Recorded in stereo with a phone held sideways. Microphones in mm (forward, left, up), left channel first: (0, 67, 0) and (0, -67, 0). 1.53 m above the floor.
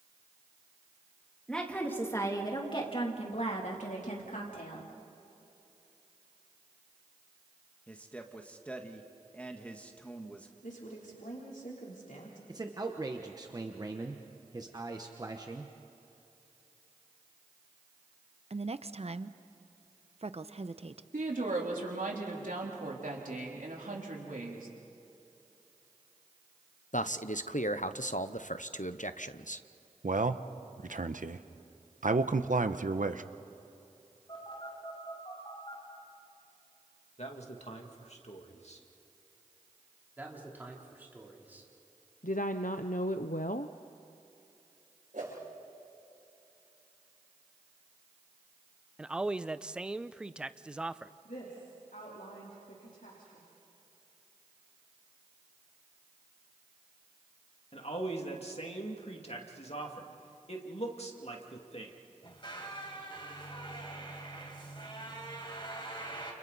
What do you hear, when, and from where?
1.5 s a woman speaking: 5° left (ahead or behind), 3 m; by 4.9 s 75° left (ahead or behind), 4.5 m
7.9 s a man speaking: 10° left (ahead or behind), 1.5 m
10.6 s a woman speaking: 75° left (ahead or behind), 3.5 m
12.5 s a man speaking: 30° right (ahead or behind), 1.2 m
18.5 s a woman speaking: 50° right (ahead or behind), 0.8 m
21.1 s a woman speaking: 85° right, 4 m
26.9 s a man speaking: 70° left (ahead or behind), 0.8 m
30.0 s a man speaking: 75° right (ahead or behind), 1.0 m
34.3 s a phone buzzing: 40° left (ahead or behind), 9 m
37.2 s a man speaking: 55° left (ahead or behind), 2.5 m
40.2 s a man speaking: 15° right (ahead or behind), 3.5 m
42.2 s a woman speaking: 80° left, 0.6 m
45.1 s a whoosh: 85° right, 7 m
49.0 s a man speaking: 5° right (ahead or behind), 0.6 m
51.2 s a woman speaking: 75° left (ahead or behind), 4 m
57.7 s a man speaking: 50° left (ahead or behind), 2.5 m
62.2 s a squeak: 40° left (ahead or behind), 3.5 m